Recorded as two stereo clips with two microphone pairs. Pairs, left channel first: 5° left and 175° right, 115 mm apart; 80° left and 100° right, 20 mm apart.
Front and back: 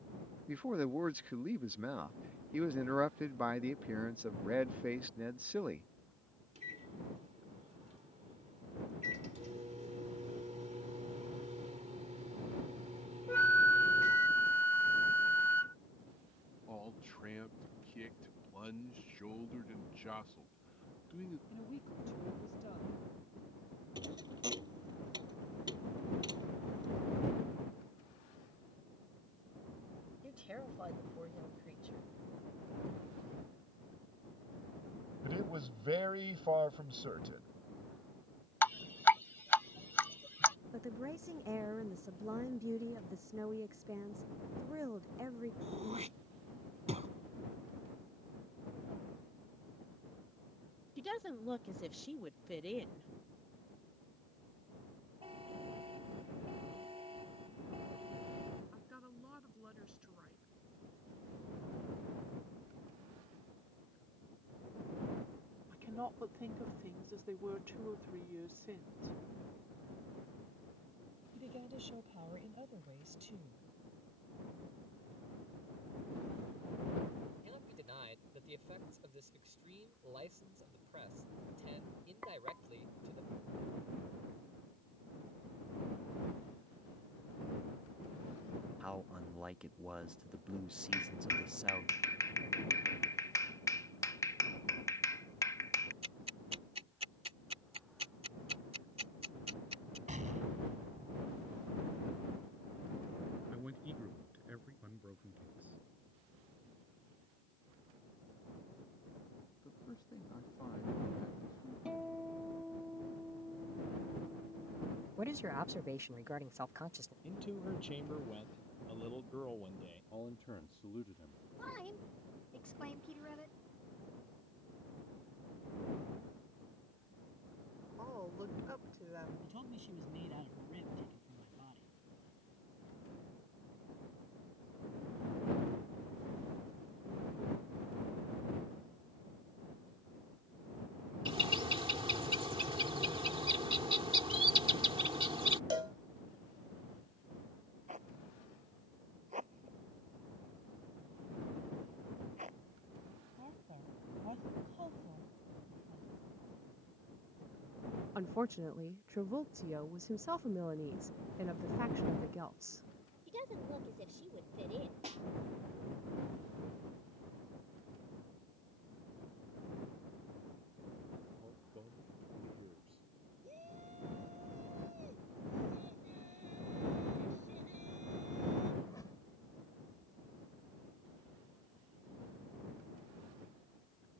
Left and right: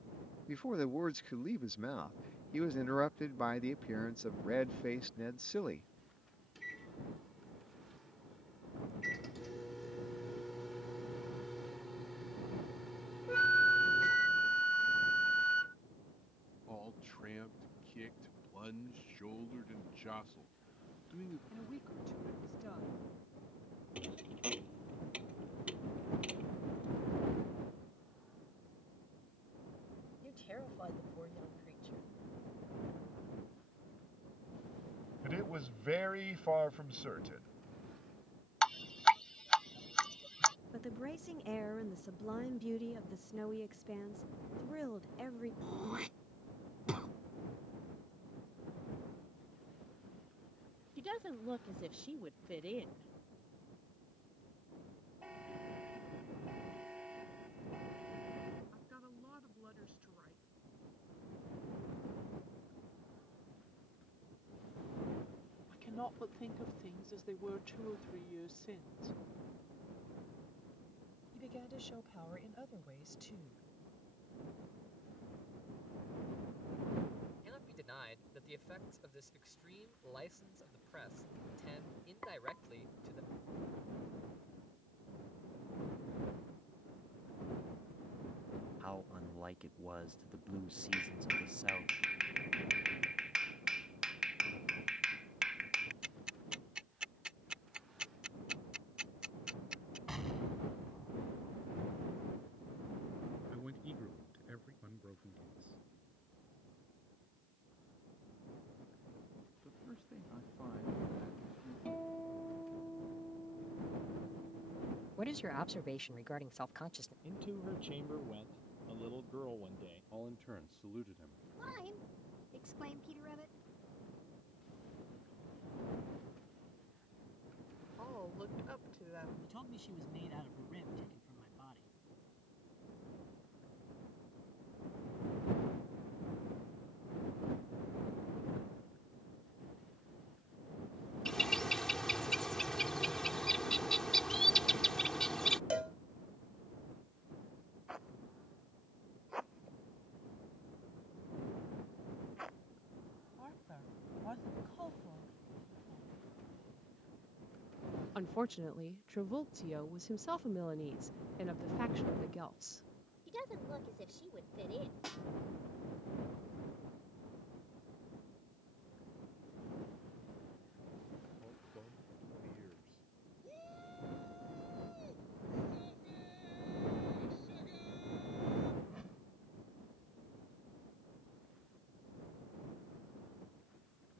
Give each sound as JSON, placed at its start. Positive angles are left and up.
{"t": 0.5, "sound": "a man speaking", "azimuth_deg": 110}
{"t": 6.5, "sound": "a microwave", "azimuth_deg": 170}
{"t": 13.3, "sound": "a flute", "azimuth_deg": 80}
{"t": 16.7, "sound": "a man speaking", "azimuth_deg": 85}
{"t": 21.5, "sound": "a woman speaking", "azimuth_deg": 0}
{"t": 23.9, "sound": "a thud", "azimuth_deg": -120}
{"t": 30.2, "sound": "a woman speaking", "azimuth_deg": 105}
{"t": 35.2, "sound": "a man speaking", "azimuth_deg": -125}
{"t": 38.6, "sound": "dripping", "azimuth_deg": 65}
{"t": 40.7, "sound": "a woman speaking", "azimuth_deg": 170}
{"t": 45.6, "sound": "throat clearing", "azimuth_deg": -145}
{"t": 51.0, "sound": "a woman speaking", "azimuth_deg": -80}
{"t": 55.2, "sound": "a buzzer", "azimuth_deg": -130}
{"t": 58.7, "sound": "a woman speaking", "azimuth_deg": -90}
{"t": 65.7, "sound": "a woman speaking", "azimuth_deg": 115}
{"t": 71.3, "sound": "a woman speaking", "azimuth_deg": 160}
{"t": 77.4, "sound": "a man speaking", "azimuth_deg": 165}
{"t": 82.2, "sound": "frying", "azimuth_deg": 110}
{"t": 88.8, "sound": "a man speaking", "azimuth_deg": -90}
{"t": 90.9, "sound": "a clap", "azimuth_deg": -50}
{"t": 96.0, "sound": "ticking", "azimuth_deg": -140}
{"t": 100.1, "sound": "an explosion", "azimuth_deg": -175}
{"t": 103.5, "sound": "a man speaking", "azimuth_deg": -95}
{"t": 109.6, "sound": "a man speaking", "azimuth_deg": -45}
{"t": 111.8, "sound": "a guitar", "azimuth_deg": 105}
{"t": 115.2, "sound": "a man speaking", "azimuth_deg": 135}
{"t": 117.2, "sound": "a man speaking", "azimuth_deg": -75}
{"t": 120.1, "sound": "a man speaking", "azimuth_deg": -25}
{"t": 121.6, "sound": "a woman speaking", "azimuth_deg": -75}
{"t": 128.0, "sound": "a woman speaking", "azimuth_deg": -110}
{"t": 129.4, "sound": "a man speaking", "azimuth_deg": 175}
{"t": 141.2, "sound": "a bird", "azimuth_deg": 145}
{"t": 145.7, "sound": "a cowbell", "azimuth_deg": -120}
{"t": 147.9, "sound": "a zipper", "azimuth_deg": -165}
{"t": 153.4, "sound": "a woman speaking", "azimuth_deg": -175}
{"t": 158.2, "sound": "a woman speaking", "azimuth_deg": -165}
{"t": 163.3, "sound": "a woman speaking", "azimuth_deg": -175}
{"t": 165.0, "sound": "a snare drum", "azimuth_deg": 180}
{"t": 171.4, "sound": "a man speaking", "azimuth_deg": -135}
{"t": 173.4, "sound": "a shout", "azimuth_deg": -175}
{"t": 178.8, "sound": "a whoosh", "azimuth_deg": -55}